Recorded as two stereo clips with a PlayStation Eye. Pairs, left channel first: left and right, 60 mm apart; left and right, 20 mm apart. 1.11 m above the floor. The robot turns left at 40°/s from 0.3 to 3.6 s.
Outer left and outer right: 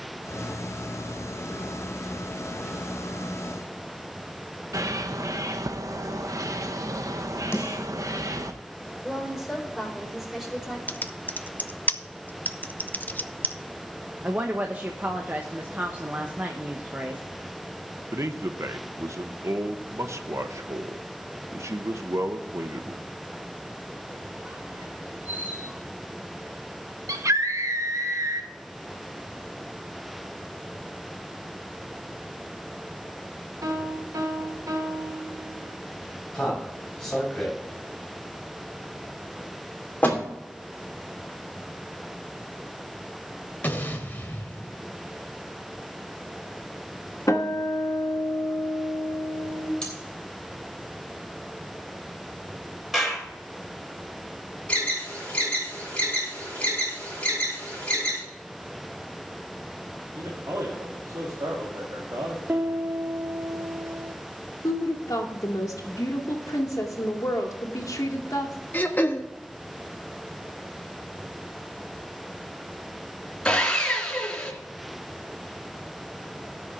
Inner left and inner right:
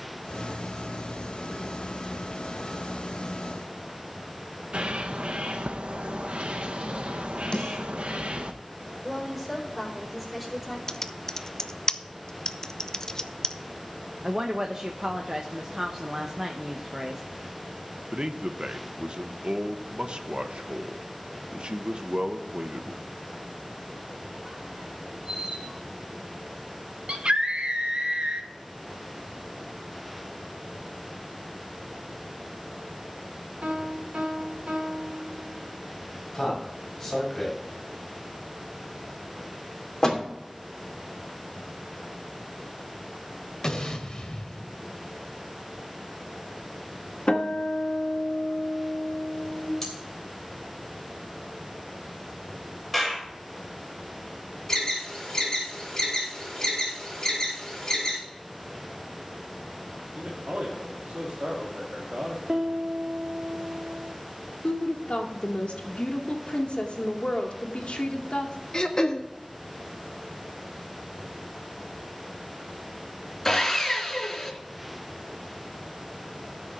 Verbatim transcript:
Well, self-confidence, especially type. I wonder whether she apologized to Miss Thompson last night, mused Grace. Beneath the bank was an old musquash hole that she was well acquainted with. Ah, sacré. Thought the most beautiful princess in the world would be treated thus.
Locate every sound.
4.7 s a bird: 70° right (ahead or behind), 0.9 m
7.5 s a snare drum: 50° left (ahead or behind), 3.5 m
9.0 s a woman speaking: 10° right (ahead or behind), 4 m
10.9 s typing on a keyboard: 30° left (ahead or behind), 0.5 m
14.2 s a woman speaking: 30° right (ahead or behind), 0.9 m
18.1 s a man speaking: 55° right (ahead or behind), 0.9 m
24.0 s a squeak: 35° right (ahead or behind), 2.5 m
27.1 s a scream: 65° right (ahead or behind), 1.7 m
33.6 s a piano: 85° right, 3.5 m
36.3 s a man speaking: 10° left (ahead or behind), 5.5 m
40.0 s a door slam: 30° left (ahead or behind), 2.5 m
43.6 s an explosion: 30° left (ahead or behind), 1.8 m
47.3 s a guitar: 60° left (ahead or behind), 2 m
49.8 s cutlery clinking: 15° left (ahead or behind), 3 m
52.9 s a clap: 5° right (ahead or behind), 4 m
54.7 s an alarm: 25° left (ahead or behind), 4 m
60.1 s a man speaking: 65° right (ahead or behind), 2 m
62.5 s a piano: 40° right (ahead or behind), 1.6 m
64.6 s a woman speaking: 75° left (ahead or behind), 2 m
68.7 s throat clearing: 35° left (ahead or behind), 1.1 m
73.5 s sawing: 10° left (ahead or behind), 3 m